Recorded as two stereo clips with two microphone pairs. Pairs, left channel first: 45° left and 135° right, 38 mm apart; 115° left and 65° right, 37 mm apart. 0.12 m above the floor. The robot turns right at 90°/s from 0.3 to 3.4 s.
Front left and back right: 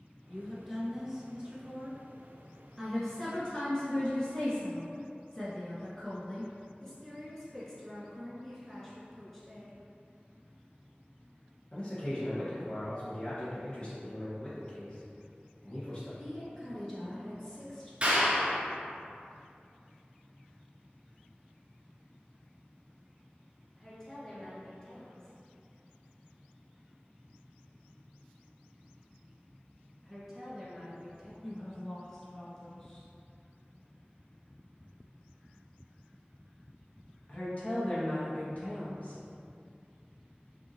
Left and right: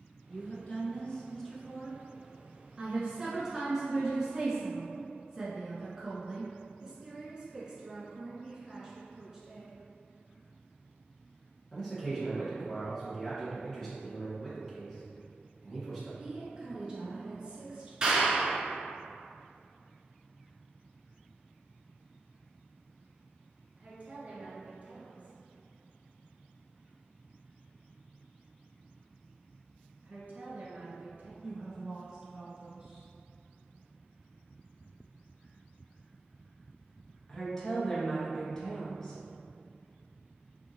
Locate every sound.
0.3 s a woman speaking: 90° left, 1.2 m; by 2.0 s 120° right, 1.2 m
2.8 s a woman speaking: 55° right, 1.5 m; by 6.5 s straight ahead, 1.5 m
6.8 s a woman speaking: 25° right, 1.4 m
11.7 s a man speaking: 50° left, 1.6 m
16.2 s a woman speaking: 20° right, 1.5 m
18.0 s a clap: 110° right, 1.1 m
23.8 s a woman speaking: 30° right, 1.7 m
30.0 s a woman speaking: 60° right, 1.7 m
31.4 s a woman speaking: 15° right, 1.2 m
37.3 s a woman speaking: 50° left, 1.6 m